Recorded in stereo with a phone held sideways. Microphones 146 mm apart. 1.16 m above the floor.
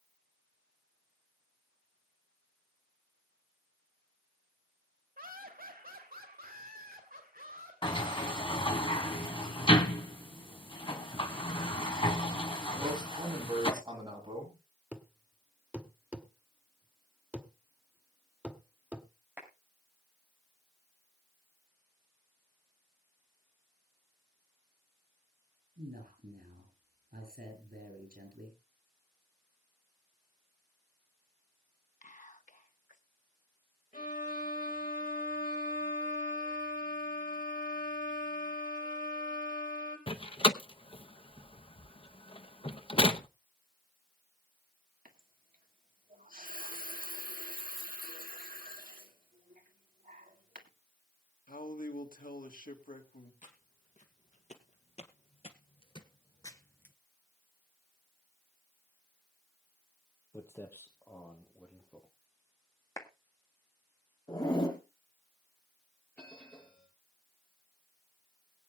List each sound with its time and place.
5.2 s laughter: 80° right, 1.5 m; by 8.4 s 85° right, 4 m
7.8 s a sliding door: 35° left (ahead or behind), 2 m
12.7 s a man speaking: 35° right (ahead or behind), 9 m
14.9 s a thud: 10° right (ahead or behind), 1.1 m
19.4 s a clap: 10° right (ahead or behind), 6 m
25.8 s a man speaking: 90° right, 8 m
32.0 s whispering: 60° left (ahead or behind), 0.9 m
33.9 s a violin: 60° left (ahead or behind), 5 m
40.1 s a door slam: 40° left (ahead or behind), 0.8 m
45.0 s a running tap: 75° right (ahead or behind), 2 m
51.5 s a man speaking: 75° left (ahead or behind), 2 m
53.4 s footsteps: 60° left (ahead or behind), 2.5 m; by 57.0 s 10° left (ahead or behind), 1.1 m
60.3 s footsteps: 20° left (ahead or behind), 2 m; by 62.1 s 5° left (ahead or behind), 4 m
63.0 s a clap: 20° left (ahead or behind), 1.9 m
64.3 s a zipper: 25° left (ahead or behind), 7 m
66.2 s a bell: 10° left (ahead or behind), 7 m